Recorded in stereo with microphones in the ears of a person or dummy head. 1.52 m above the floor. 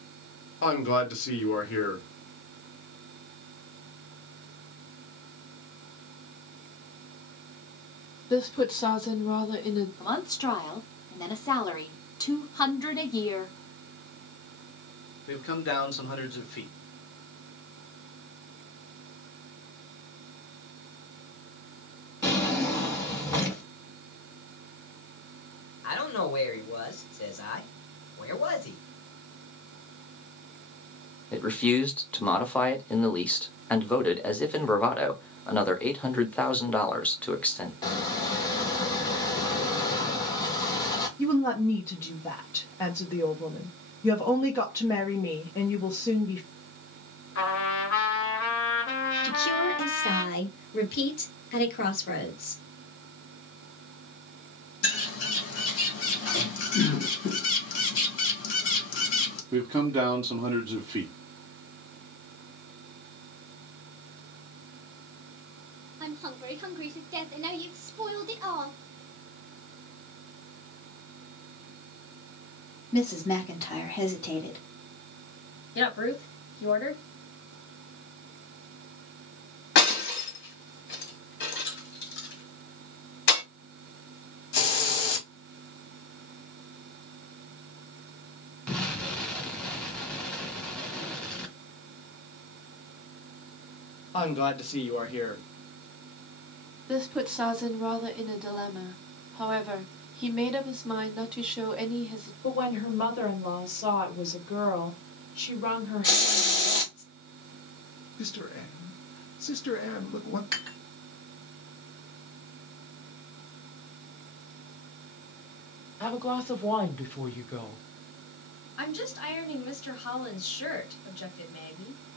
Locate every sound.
0.6 s a man speaking: 75° left (ahead or behind), 1.2 m
8.3 s a woman speaking: 25° left (ahead or behind), 0.8 m
10.0 s a woman speaking: 15° left (ahead or behind), 0.6 m
15.3 s a man speaking: 60° left (ahead or behind), 0.9 m
22.2 s a drawer: 15° left (ahead or behind), 1.7 m
25.8 s a man speaking: 85° left, 1.4 m
31.3 s a man speaking: centre (ahead or behind), 0.6 m
37.8 s a squeak: 25° left (ahead or behind), 0.8 m
41.2 s a woman speaking: 20° left (ahead or behind), 0.7 m
47.4 s a trumpet: 60° left (ahead or behind), 1.6 m
49.2 s a woman speaking: 60° left (ahead or behind), 1.1 m
54.8 s a bird: 85° left, 1.5 m
59.5 s a man speaking: 15° right (ahead or behind), 0.7 m
66.0 s a woman speaking: 15° right (ahead or behind), 0.9 m
72.9 s a woman speaking: 25° left (ahead or behind), 1.1 m
75.8 s a woman speaking: 65° left (ahead or behind), 1.2 m
79.8 s breaking glass: 55° left (ahead or behind), 1.3 m
84.5 s a hiss: 80° left, 1.3 m
88.7 s an explosion: centre (ahead or behind), 0.9 m
94.1 s a man speaking: 35° left (ahead or behind), 0.8 m
96.9 s a woman speaking: 10° right (ahead or behind), 0.8 m
102.4 s a woman speaking: 80° left, 1.3 m
106.0 s a hiss: 25° left (ahead or behind), 1.5 m
108.2 s a man speaking: 70° left (ahead or behind), 0.6 m
110.5 s dishes clattering: 20° left (ahead or behind), 1.7 m
116.0 s a woman speaking: 5° left (ahead or behind), 0.8 m
118.8 s a woman speaking: 85° left, 1.3 m